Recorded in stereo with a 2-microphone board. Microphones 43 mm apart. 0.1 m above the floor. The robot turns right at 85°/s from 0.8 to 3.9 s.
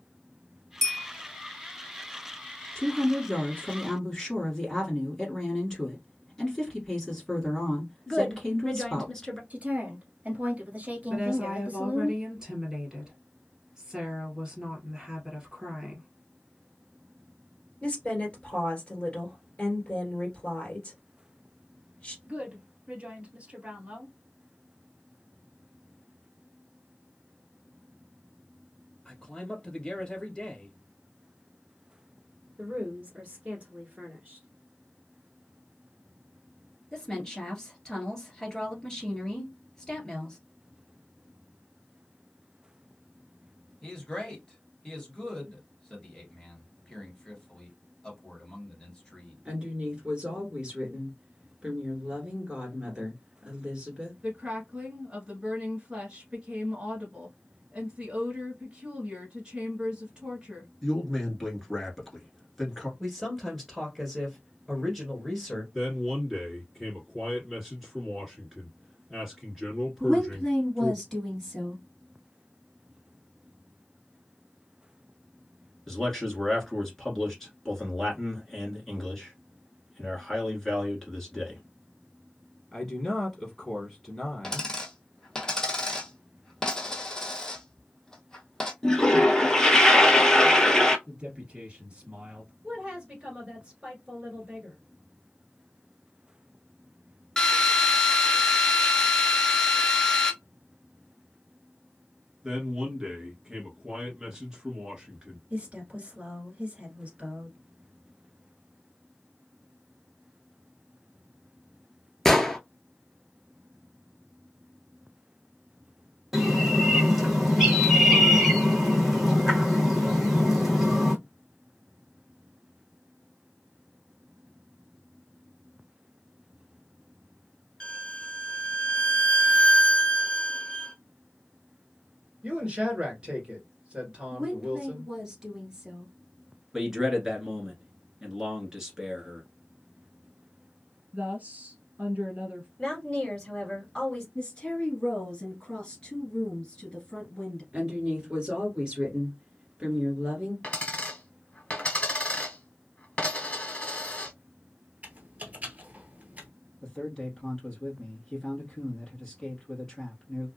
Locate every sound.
0.8 s a bell: 15° left (ahead or behind), 1.8 m; by 1.1 s 5° left (ahead or behind), 1.8 m
2.8 s a woman speaking: 20° left (ahead or behind), 1.5 m; by 9.1 s 15° left (ahead or behind), 1.5 m
8.1 s a woman speaking: 10° left (ahead or behind), 1.1 m
9.5 s a woman speaking: 35° right (ahead or behind), 1.6 m
11.1 s a woman speaking: 15° right (ahead or behind), 1.8 m
17.8 s a woman speaking: 30° left (ahead or behind), 1.5 m
22.2 s a woman speaking: 30° right (ahead or behind), 1.7 m
29.1 s a man speaking: 20° left (ahead or behind), 1.5 m
32.6 s a woman speaking: 30° right (ahead or behind), 1.4 m
36.9 s a woman speaking: 15° left (ahead or behind), 1.5 m
43.8 s a man speaking: 15° left (ahead or behind), 1.6 m
49.5 s a woman speaking: 25° right (ahead or behind), 1.6 m
54.2 s a woman speaking: 25° right (ahead or behind), 1.3 m
60.8 s a man speaking: 10° left (ahead or behind), 1.3 m
63.0 s a man speaking: 5° left (ahead or behind), 1.1 m
65.7 s a man speaking: centre (ahead or behind), 1.8 m
70.0 s a woman speaking: 10° left (ahead or behind), 1.9 m
75.9 s a man speaking: 10° left (ahead or behind), 1.4 m
82.7 s a man speaking: centre (ahead or behind), 1.5 m
84.4 s a dropped coin: 20° left (ahead or behind), 0.6 m
88.8 s a toilet flushing: 20° left (ahead or behind), 0.6 m
91.1 s a man speaking: 20° right (ahead or behind), 2.5 m
92.6 s a woman speaking: 25° right (ahead or behind), 1.8 m
97.4 s a drill: 15° left (ahead or behind), 0.6 m
102.4 s a man speaking: 15° right (ahead or behind), 1.1 m
105.5 s a woman speaking: 30° right (ahead or behind), 1.9 m
112.2 s an explosion: 10° left (ahead or behind), 0.5 m
116.3 s a bird: 5° right (ahead or behind), 1.1 m
127.8 s a violin: 20° left (ahead or behind), 1.8 m
132.4 s a man speaking: 30° right (ahead or behind), 1.7 m
134.3 s a woman speaking: 15° right (ahead or behind), 1.3 m
136.7 s a man speaking: 10° right (ahead or behind), 1.2 m
141.1 s a woman speaking: 40° right (ahead or behind), 1.9 m
142.8 s a woman speaking: 15° left (ahead or behind), 1.9 m
144.3 s a woman speaking: 20° left (ahead or behind), 1.9 m
147.7 s a woman speaking: 20° right (ahead or behind), 1.8 m
150.6 s a dropped coin: 35° left (ahead or behind), 1.1 m
155.0 s typing on a keyboard: 45° right (ahead or behind), 0.8 m
156.8 s a man speaking: 10° left (ahead or behind), 1.1 m